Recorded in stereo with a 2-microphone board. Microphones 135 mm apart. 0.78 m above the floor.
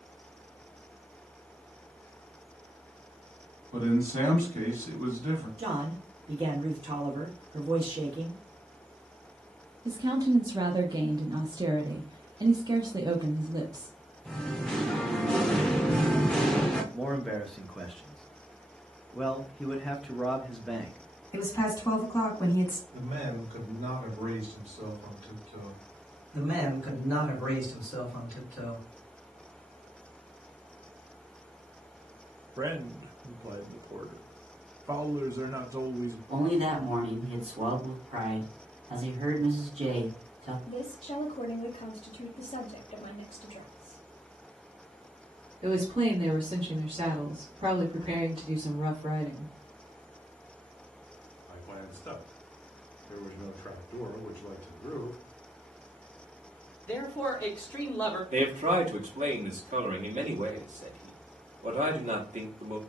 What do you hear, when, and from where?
3.7 s a man speaking: 70° right (ahead or behind), 1.9 m
5.6 s a man speaking: 40° right (ahead or behind), 1.5 m
9.8 s a woman speaking: 30° right (ahead or behind), 0.5 m
14.2 s singing: 5° left (ahead or behind), 0.5 m
16.9 s a man speaking: 5° left (ahead or behind), 0.5 m
21.3 s a woman speaking: 20° left (ahead or behind), 1.1 m
22.9 s a man speaking: 50° right (ahead or behind), 1.6 m
26.3 s a man speaking: 15° right (ahead or behind), 2 m
32.6 s a man speaking: 20° right (ahead or behind), 0.5 m
36.3 s a man speaking: 50° right (ahead or behind), 1.5 m
40.7 s a woman speaking: 45° left (ahead or behind), 0.7 m
45.6 s a woman speaking: 45° right (ahead or behind), 1.5 m
51.5 s a man speaking: 10° left (ahead or behind), 0.9 m
56.9 s a man speaking: 15° left (ahead or behind), 1.0 m
58.3 s a man speaking: 65° right (ahead or behind), 0.9 m